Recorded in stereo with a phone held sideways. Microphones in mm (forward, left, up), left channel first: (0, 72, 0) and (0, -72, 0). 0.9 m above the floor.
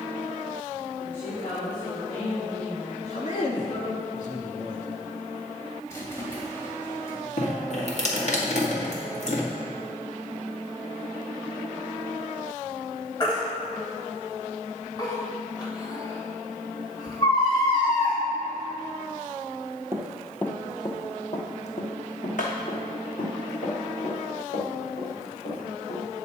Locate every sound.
1.0 s a woman speaking: 55° left (ahead or behind), 2 m
3.1 s a man speaking: 50° left (ahead or behind), 1.9 m
5.9 s a squeak: 20° left (ahead or behind), 2 m
7.4 s dripping: 50° left (ahead or behind), 1.9 m
13.2 s a baby crying: 30° left (ahead or behind), 1.7 m
19.9 s running footsteps: 15° right (ahead or behind), 0.9 m; by 26.0 s 70° left (ahead or behind), 5.5 m